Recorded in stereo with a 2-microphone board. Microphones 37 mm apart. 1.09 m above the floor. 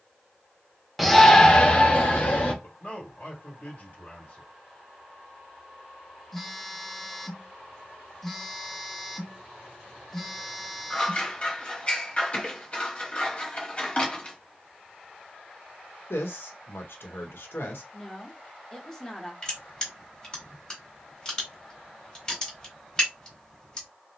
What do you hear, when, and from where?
1.0 s a shout: centre (ahead or behind), 0.7 m; by 2.5 s 45° left (ahead or behind), 1.5 m
2.6 s a man speaking: 45° left (ahead or behind), 1.5 m
6.3 s a phone buzzing: 5° left (ahead or behind), 0.6 m
10.9 s scissors: 35° left (ahead or behind), 1.2 m
16.1 s a man speaking: 80° left, 0.9 m
17.9 s a woman speaking: 15° left (ahead or behind), 0.9 m
19.4 s crushing: 20° left (ahead or behind), 1.3 m